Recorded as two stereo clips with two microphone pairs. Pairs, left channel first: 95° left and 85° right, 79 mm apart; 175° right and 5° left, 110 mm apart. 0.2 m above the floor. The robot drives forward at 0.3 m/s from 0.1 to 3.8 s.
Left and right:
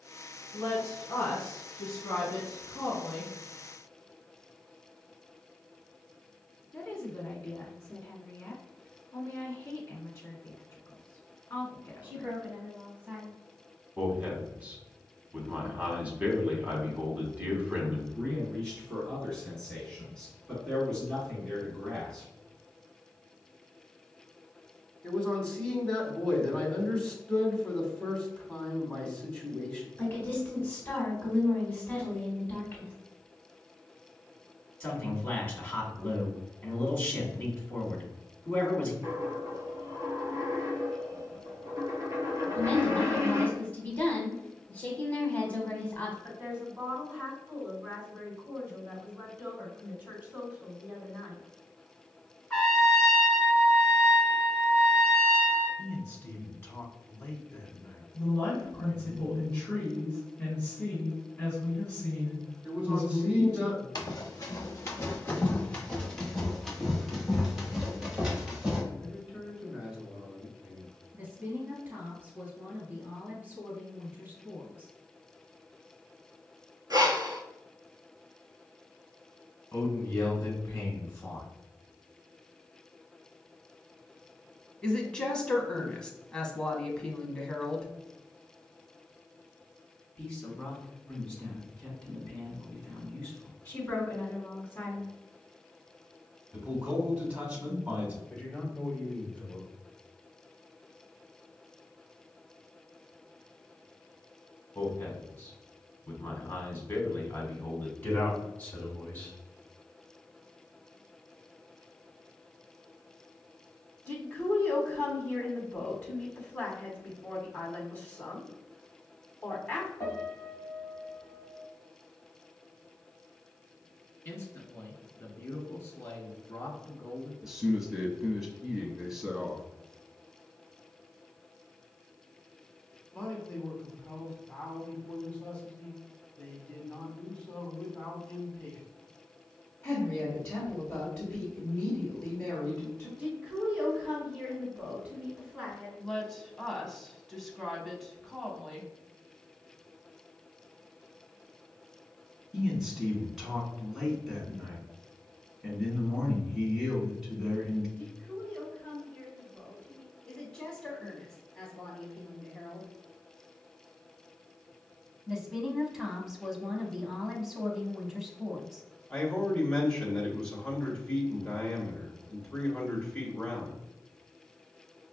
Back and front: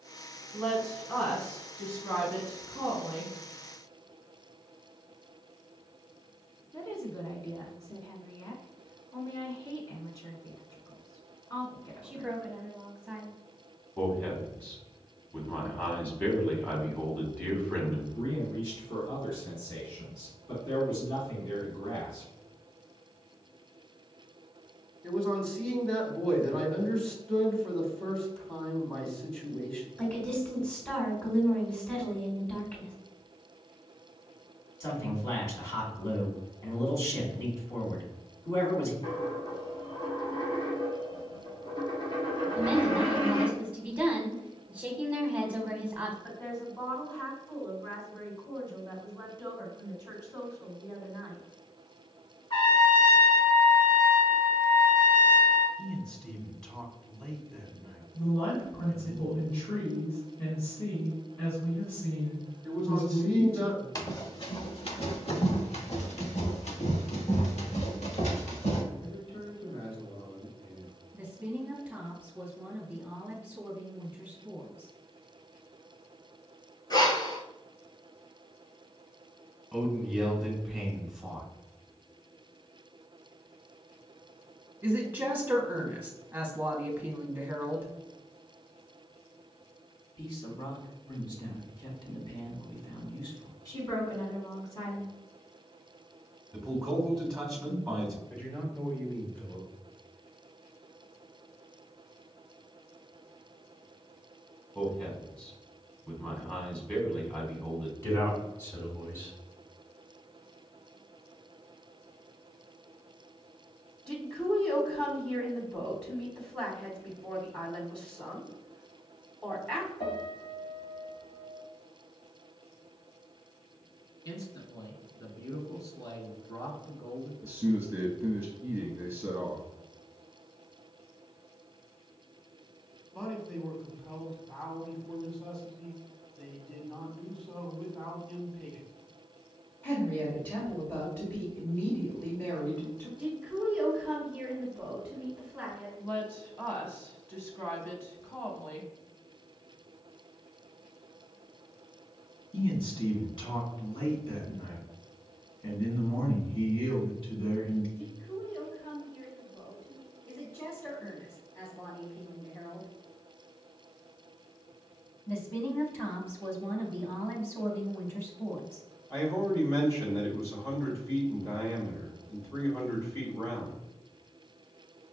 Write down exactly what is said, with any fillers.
Let us describe it calmly. That is a good idea, said Henriette. Only I hate amateur theatricals. I'll think it She over. broke it under the wrong sign. Oh heavens! With my eyes verily I behold a dear friend of Brian reached for other sensations, but there was nothing there to grasp. It was on seeing that boy that I understood for the first time my situation. Like a distant star glimmering steadily in the darkness. Something flashed a hot globe, and the little ship leaped forward. Whoever was... The men did not know how this was to be done, and shaking their heads over his ob- But there's a bottle half full of raspberry cordial that was left over from the church social the other night. He and Stephen talked late that night. The life principle in trees and sea, as we have seen, it was, was on seeing that. I returned to Mazalan and the spinning of tops was one of the all-absorbing winter sports. Odin yelled in pain and fought. Is it jest or earnest? Asked Lottie, appealing to Harold. Piece of rock brimstone kept in the pan will be found useful. She broke it under the wrong sign. The Pulkovo detachment by its... I do not know what you mean, Philip. Oh heavens! With my eyes verily I behold it. Get out, said a voice. Did Coo ee oh come here in the boat to meet the Flatheads before the island was sunk? Or after? Instantly, the beautiful slave dropped the golden... As soon as they had finished eating, they set off. But if they were compelled to bow before necessity, they did not do so without impatience. Henrietta Temple about to be immediately married to... Did Coo ee oh come here in the boat to meet the Flatheads? Let us describe it calmly. He and Stephen talked late that night, and in the morning he yielded to their... In- Did Coo ee oh come here in the boat to meet... Is it jest or earnest? Asked Lottie, appealing to Harold. The spinning of tops was one of the all-absorbing winter sports. I have already mentioned that it was one hundred feet in diameter and three hundred feet round.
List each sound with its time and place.
0.5 s a woman speaking: 110° left, 1.2 m; by 3.3 s 145° left, 1.6 m
6.7 s a woman speaking: 135° left, 1.6 m
12.0 s a woman speaking: 55° right, 1.0 m
14.0 s a man speaking: 120° right, 1.0 m
18.1 s a man speaking: 170° left, 2.0 m
25.0 s a man speaking: 115° left, 1.1 m
30.0 s a woman speaking: 115° left, 1.6 m
34.8 s a man speaking: 145° left, 2.0 m
39.0 s a dropped coin: 130° right, 1.2 m
42.5 s a woman speaking: 60° left, 1.2 m
46.2 s a woman speaking: 130° right, 1.8 m
52.5 s a trumpet: 175° left, 2.0 m
55.8 s a man speaking: 105° left, 1.1 m
58.1 s a woman speaking: 145° left, 1.6 m
62.6 s a man speaking: 110° right, 1.5 m
64.0 s running footsteps: 130° left, 1.2 m; by 68.8 s 165° right, 3 m
69.0 s a man speaking: 160° right, 1.9 m
71.1 s a woman speaking: 60° right, 1.7 m
76.9 s breathing: 120° right, 0.5 m
79.7 s a man speaking: 85° left, 1.3 m
84.8 s a woman speaking: 35° left, 1.1 m
90.2 s a man speaking: 160° left, 1.6 m
93.7 s a woman speaking: 140° left, 1.5 m
96.5 s a man speaking: 80° right, 1.6 m
98.3 s a man speaking: 140° left, 1.2 m
104.8 s a man speaking: 110° left, 1.3 m
108.0 s a man speaking: 145° left, 1.9 m
114.1 s a woman speaking: 115° left, 1.2 m
120.0 s a piano: 150° left, 1.8 m
124.2 s a man speaking: 140° left, 1.9 m
127.4 s a man speaking: 10° right, 1.0 m
133.1 s a man speaking: 110° left, 1.0 m
139.8 s a woman speaking: 145° left, 1.8 m
143.2 s a woman speaking: 60° right, 1.7 m
146.0 s a woman speaking: 165° left, 1.0 m
152.5 s a man speaking: 170° right, 1.6 m
158.0 s a woman speaking: 135° left, 1.6 m
160.3 s a woman speaking: 155° left, 1.2 m
165.3 s a woman speaking: 165° right, 1.0 m
169.1 s a man speaking: 150° left, 1.4 m